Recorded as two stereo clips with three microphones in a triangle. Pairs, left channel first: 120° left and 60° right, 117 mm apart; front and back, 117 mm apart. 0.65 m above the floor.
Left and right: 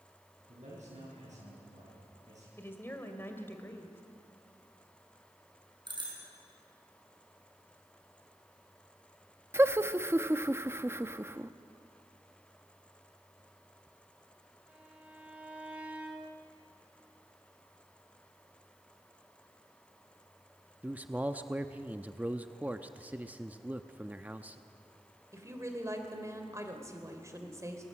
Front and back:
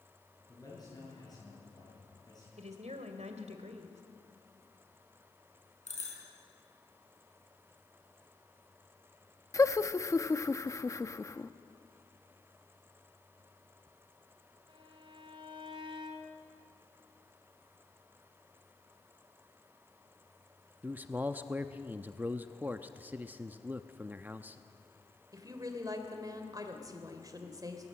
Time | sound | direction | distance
0.5 | a man speaking | 55° right | 9 m
2.6 | a woman speaking | 170° right | 2 m
5.9 | a bicycle bell | 10° right | 6 m
9.5 | laughter | 20° right | 0.6 m
14.7 | a violin | 135° right | 2.5 m
20.8 | a man speaking | 120° right | 0.7 m
25.3 | a woman speaking | 120° right | 2.5 m